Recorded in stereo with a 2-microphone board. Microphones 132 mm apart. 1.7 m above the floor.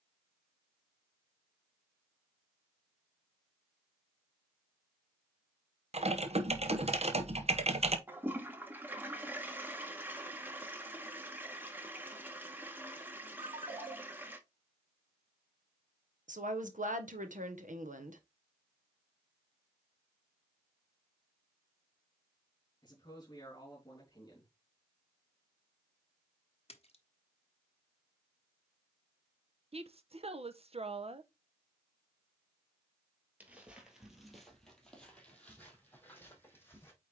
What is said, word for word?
So I was glad to return to England. I suppose we are all of one opinion. Keep still, Estrella.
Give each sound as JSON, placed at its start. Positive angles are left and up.
{"t": 5.9, "sound": "typing on a keyboard", "side_deg": -55, "distance_m": 0.9}
{"t": 8.1, "sound": "a toilet flushing", "side_deg": -15, "distance_m": 1.2}
{"t": 13.4, "sound": "a ringtone", "side_deg": -40, "distance_m": 1.3}
{"t": 16.3, "sound": "a woman speaking", "side_deg": -80, "distance_m": 1.4}
{"t": 22.8, "sound": "a man speaking", "side_deg": 35, "distance_m": 3.5}
{"t": 26.7, "sound": "a splash", "side_deg": 50, "distance_m": 0.9}
{"t": 29.7, "sound": "a woman speaking", "side_deg": -50, "distance_m": 0.8}
{"t": 33.4, "sound": "footsteps", "side_deg": -10, "distance_m": 2.5}